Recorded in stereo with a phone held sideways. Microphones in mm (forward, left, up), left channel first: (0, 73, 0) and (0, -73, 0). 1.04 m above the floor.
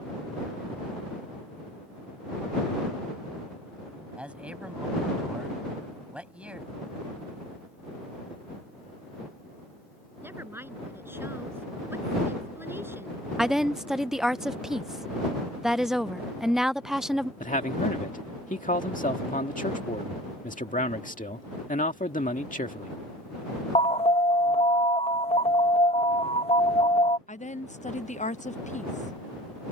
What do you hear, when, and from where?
4.2 s a man speaking: 10° right (ahead or behind)
10.2 s a woman speaking: 15° right (ahead or behind)
13.4 s a woman speaking: 5° right (ahead or behind)
17.4 s a man speaking: 70° left (ahead or behind)
23.8 s an alarm: 45° left (ahead or behind)
27.3 s a woman speaking: 55° left (ahead or behind)